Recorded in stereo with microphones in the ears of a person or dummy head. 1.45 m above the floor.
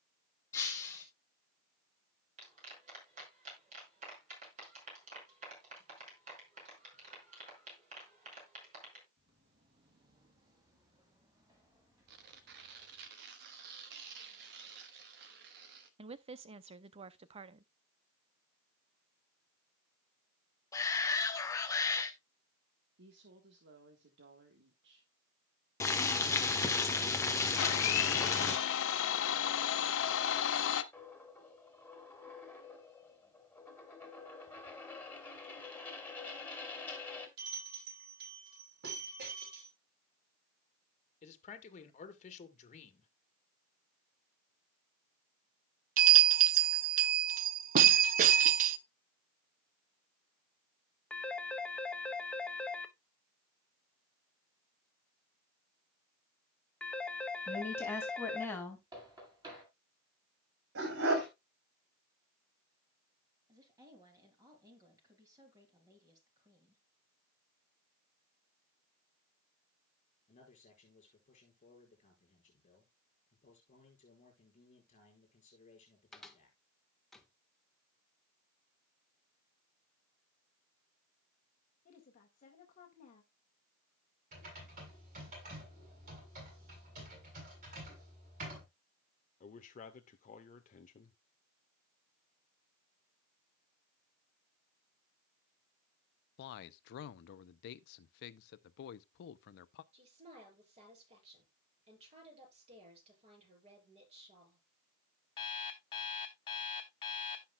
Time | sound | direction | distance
0.5 | breaking glass | 15° left (ahead or behind) | 2.5 m
2.4 | a clap | 40° right (ahead or behind) | 6.5 m
9.2 | footsteps | 30° right (ahead or behind) | 1.6 m
12.1 | tearing paper | 55° right (ahead or behind) | 1.2 m
16.0 | a woman speaking | 35° right (ahead or behind) | 0.6 m
20.7 | a shout | 15° left (ahead or behind) | 1.4 m
23.0 | a woman speaking | 65° right (ahead or behind) | 1.5 m
25.8 | boiling | 15° left (ahead or behind) | 1.1 m
27.6 | a blender | 80° left | 1.1 m
30.9 | a dropped coin | 10° left (ahead or behind) | 2.5 m
37.4 | a bell | 60° right (ahead or behind) | 5.5 m
41.2 | a man speaking | 40° left (ahead or behind) | 1.5 m
46.0 | a bell | 45° right (ahead or behind) | 0.8 m
51.1 | a phone ringing | 5° left (ahead or behind) | 0.8 m
57.5 | a woman speaking | 10° left (ahead or behind) | 2.5 m
58.9 | knocking | 25° right (ahead or behind) | 8 m
60.8 | a dog barking | 70° right (ahead or behind) | 4 m
63.5 | a woman speaking | 20° right (ahead or behind) | 3 m
70.3 | a man speaking | 35° left (ahead or behind) | 5 m
76.1 | a cupboard door | 5° left (ahead or behind) | 1.5 m
81.8 | a woman speaking | 40° left (ahead or behind) | 1.8 m
84.3 | typing on a keyboard | 45° right (ahead or behind) | 7.5 m
89.4 | a man speaking | 35° left (ahead or behind) | 0.8 m
96.4 | a man speaking | 60° left (ahead or behind) | 0.6 m
99.9 | a woman speaking | 35° right (ahead or behind) | 7 m
105.4 | an alarm clock | 25° left (ahead or behind) | 1.3 m